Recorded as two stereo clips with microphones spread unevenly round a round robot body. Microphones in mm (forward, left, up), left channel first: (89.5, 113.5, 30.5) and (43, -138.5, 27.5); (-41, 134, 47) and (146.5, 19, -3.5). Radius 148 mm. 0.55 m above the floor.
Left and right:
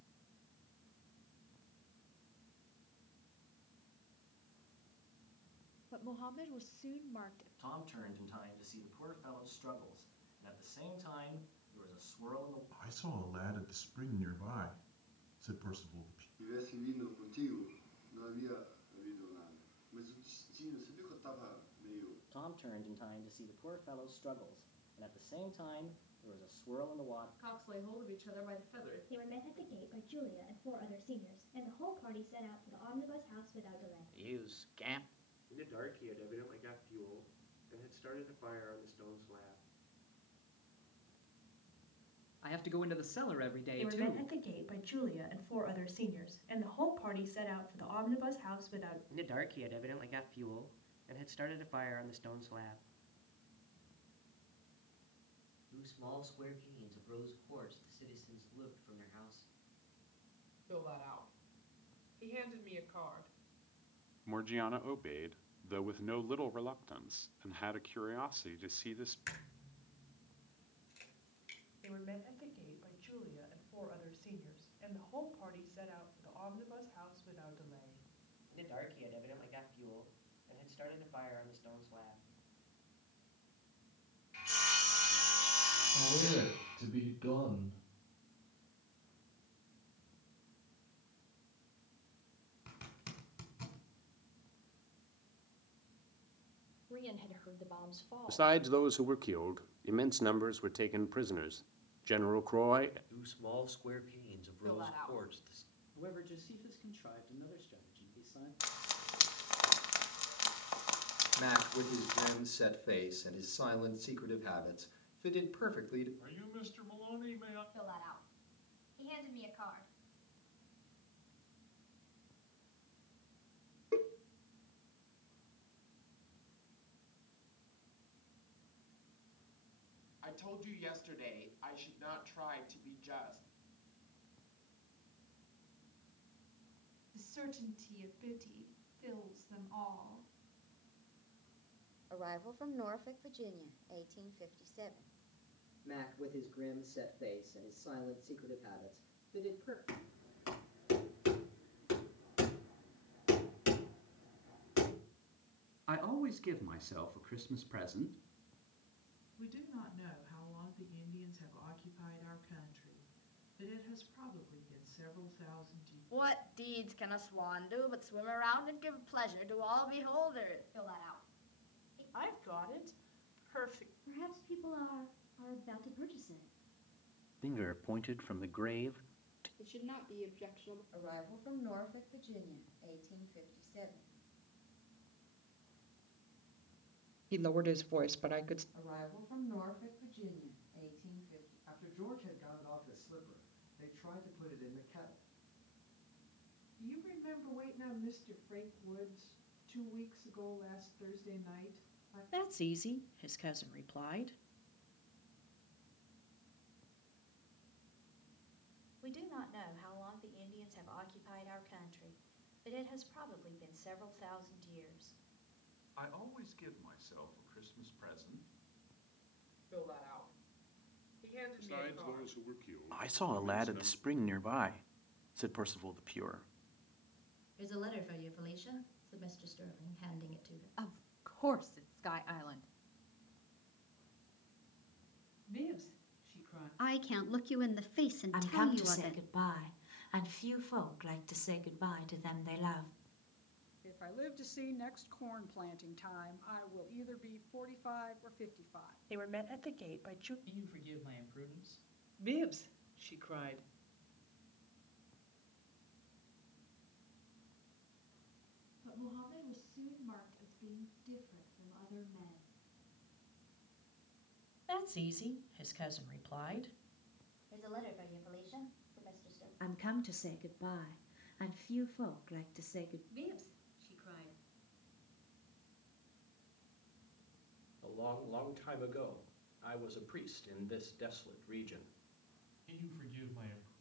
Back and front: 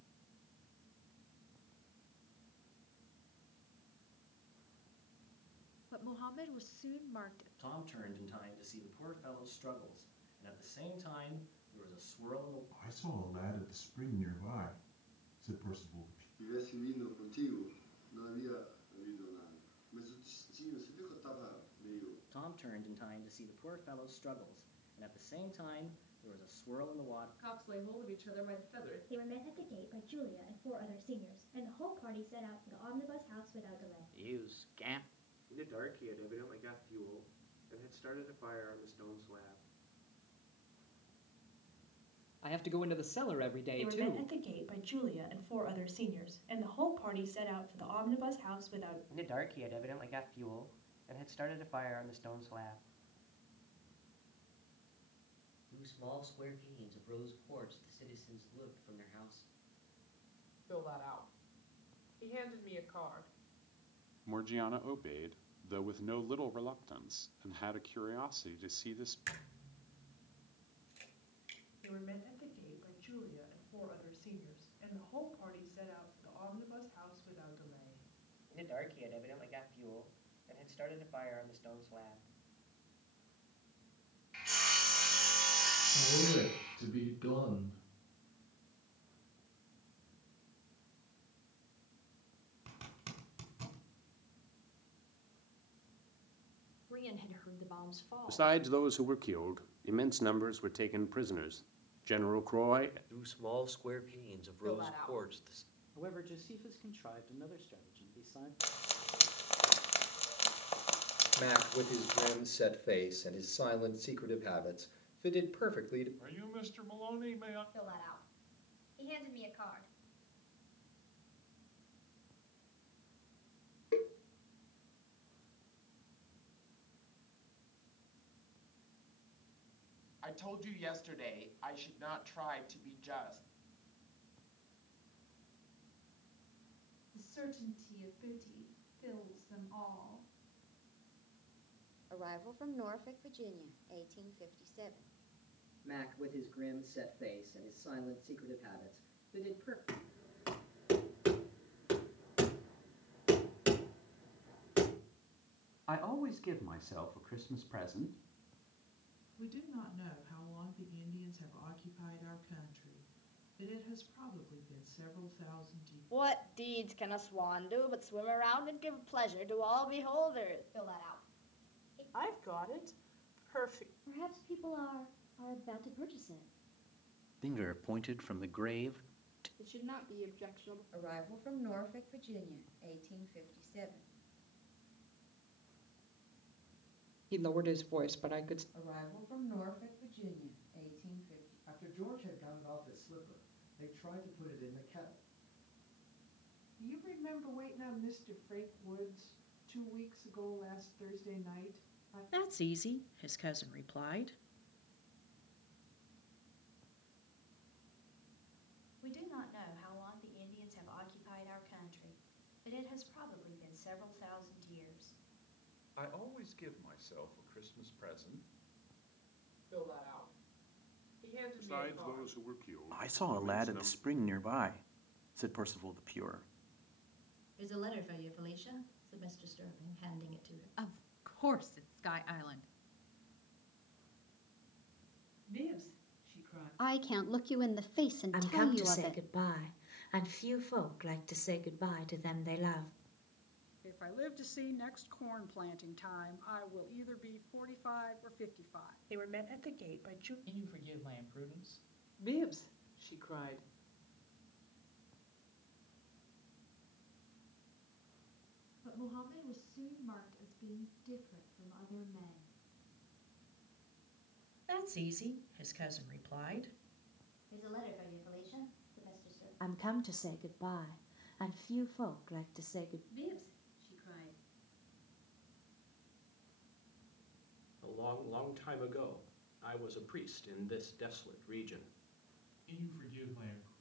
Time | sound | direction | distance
5.9 | a woman speaking | 135° left | 0.9 m
7.6 | a man speaking | 100° left | 5 m
12.7 | a man speaking | 155° right | 2.5 m
16.4 | a man speaking | 165° left | 3.5 m
22.3 | a man speaking | 135° left | 1.1 m
27.4 | a woman speaking | 110° left | 5.5 m
29.1 | a woman speaking | 55° left | 6.5 m
34.1 | a man speaking | 20° right | 1.1 m
35.5 | a man speaking | 45° left | 8 m
42.4 | a man speaking | 80° left | 1.1 m
43.8 | a woman speaking | 30° left | 4 m
49.1 | a man speaking | 110° right | 1.2 m
55.7 | a man speaking | 105° left | 4 m
60.7 | a woman speaking | 160° right | 2 m
64.3 | a man speaking | 20° right | 0.7 m
69.3 | a crack | 30° left | 5.5 m
71.8 | a woman speaking | 170° left | 3.5 m
78.5 | a man speaking | 55° left | 9 m
84.3 | sawing | 60° left | 4 m
85.9 | a man speaking | 145° left | 3.5 m
92.7 | a zipper | 30° left | 4.5 m
96.9 | a woman speaking | 150° left | 1.5 m
98.3 | a man speaking | 45° right | 0.6 m
103.1 | a man speaking | 55° left | 2 m
104.6 | a woman speaking | 110° left | 1.9 m
106.0 | a man speaking | 55° left | 1.5 m
108.6 | frying | 85° left | 1.4 m
111.4 | a man speaking | 100° left | 2.5 m
116.2 | a man speaking | 55° left | 3.5 m
117.7 | a woman speaking | 100° left | 4 m
123.9 | a cowbell | straight behind | 0.7 m
130.2 | a woman speaking | 60° left | 3.5 m
137.1 | a woman speaking | 165° right | 2.5 m
142.1 | a woman speaking | 40° right | 1.0 m
145.8 | a man speaking | 65° left | 8.5 m
149.9 | knocking | 65° left | 7.5 m
155.9 | a man speaking | 130° right | 1.4 m
159.4 | a woman speaking | 80° left | 7.5 m
166.1 | a woman speaking | 80° left | 1.2 m
170.7 | a woman speaking | 90° left | 3.5 m
172.1 | a woman speaking | 65° left | 2 m
174.1 | a woman speaking | 75° left | 1.6 m
177.4 | a man speaking | 10° left | 0.6 m
179.6 | a woman speaking | 25° left | 1.4 m
180.9 | a woman speaking | 60° left | 9.5 m
187.3 | a woman speaking | 60° right | 0.8 m
188.7 | a woman speaking | 95° left | 4.5 m
191.7 | a man speaking | 95° left | 4.5 m
196.8 | a woman speaking | 75° left | 4.5 m
202.3 | a woman speaking | 120° left | 0.7 m
209.0 | a woman speaking | 170° left | 2.5 m
216.0 | a man speaking | 100° left | 2 m
219.7 | a woman speaking | 35° left | 7 m
221.6 | a man speaking | 60° left | 1.5 m
222.9 | a man speaking | 25° right | 0.7 m
227.6 | a woman speaking | 25° left | 5.5 m
230.8 | a woman speaking | 155° left | 0.7 m
235.5 | a woman speaking | 20° left | 4 m
236.8 | a woman speaking | 70° left | 1.0 m
238.3 | a woman speaking | 100° left | 1.7 m
243.8 | a woman speaking | 120° left | 0.9 m
249.1 | a woman speaking | 15° right | 1.2 m
250.5 | a man speaking | 75° left | 3.5 m
252.2 | a woman speaking | 130° right | 1.1 m
258.8 | a woman speaking | 145° left | 5 m
264.7 | a woman speaking | 10° left | 2.5 m
267.5 | a woman speaking | 165° left | 2.5 m
269.6 | a woman speaking | 70° left | 0.9 m
273.1 | a woman speaking | 155° right | 3 m
277.8 | a man speaking | 130° left | 2.5 m
282.7 | a man speaking | 170° left | 4.5 m